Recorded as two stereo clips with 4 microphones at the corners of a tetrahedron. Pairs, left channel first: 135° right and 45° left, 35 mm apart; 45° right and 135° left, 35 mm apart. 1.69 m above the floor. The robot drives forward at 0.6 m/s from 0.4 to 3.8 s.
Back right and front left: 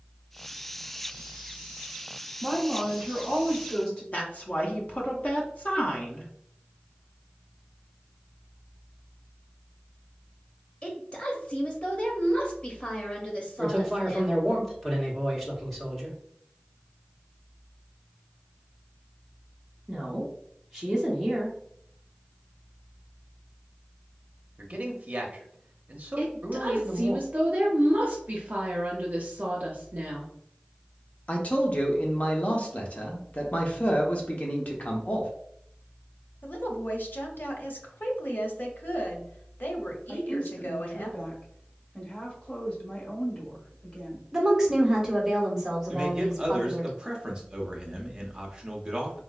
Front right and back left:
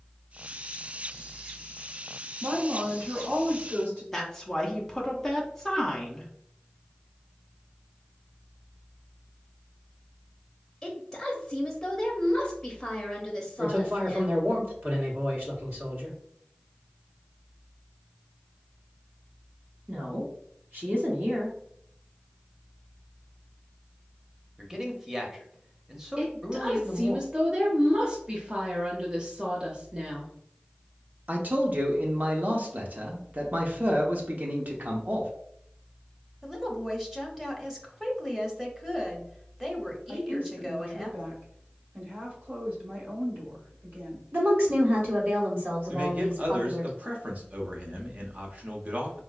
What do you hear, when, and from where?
2.4 s a woman speaking: 130° left, 0.7 m; by 4.0 s 160° left, 1.4 m
4.1 s a woman speaking: 120° right, 0.8 m
10.8 s a woman speaking: 125° right, 0.7 m
13.6 s a man speaking: 140° left, 1.1 m
19.9 s a woman speaking: 130° left, 0.8 m
24.6 s a man speaking: 65° left, 0.6 m
26.2 s a woman speaking: 75° left, 0.5 m
31.3 s a man speaking: 175° left, 0.5 m
36.4 s a woman speaking: 145° right, 0.7 m
40.1 s a woman speaking: 170° left, 1.4 m
44.3 s a woman speaking: 120° left, 1.1 m
45.9 s a man speaking: 105° left, 0.7 m